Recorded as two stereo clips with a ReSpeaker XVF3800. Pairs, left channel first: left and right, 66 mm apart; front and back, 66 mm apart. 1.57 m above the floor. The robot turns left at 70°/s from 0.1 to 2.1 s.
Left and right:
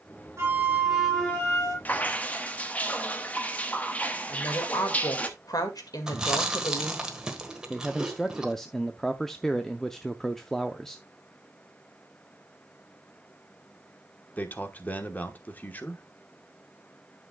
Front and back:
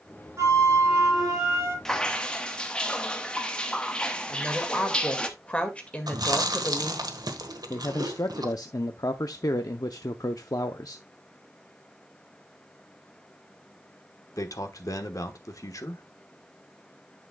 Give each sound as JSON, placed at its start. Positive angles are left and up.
{"t": 0.4, "sound": "a flute", "azimuth_deg": -135, "distance_m": 3.5}
{"t": 1.9, "sound": "dripping", "azimuth_deg": 75, "distance_m": 1.0}
{"t": 4.3, "sound": "a woman speaking", "azimuth_deg": 70, "distance_m": 1.8}
{"t": 6.1, "sound": "chewing", "azimuth_deg": -170, "distance_m": 1.3}
{"t": 7.7, "sound": "a man speaking", "azimuth_deg": 5, "distance_m": 0.6}
{"t": 14.4, "sound": "a man speaking", "azimuth_deg": 25, "distance_m": 1.1}